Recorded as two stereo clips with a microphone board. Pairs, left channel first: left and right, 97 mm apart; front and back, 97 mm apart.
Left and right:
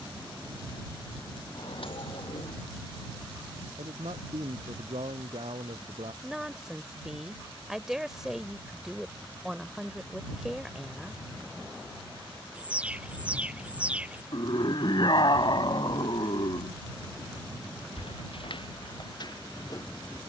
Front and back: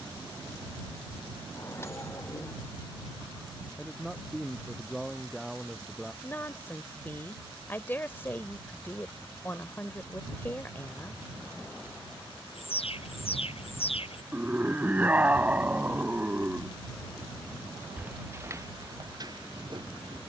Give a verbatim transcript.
Had it not been for the drawing down of the black... Nonsense, Bee. I dare say you could do it on a hundred with care, Anna.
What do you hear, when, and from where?
1.6 s a microwave: 65° left
3.8 s a man speaking: 90° right
6.2 s a woman speaking: 15° right
12.5 s an alarm: 15° right
14.3 s a scream: 110° left
18.0 s footsteps: 105° left; by 20.2 s 145° left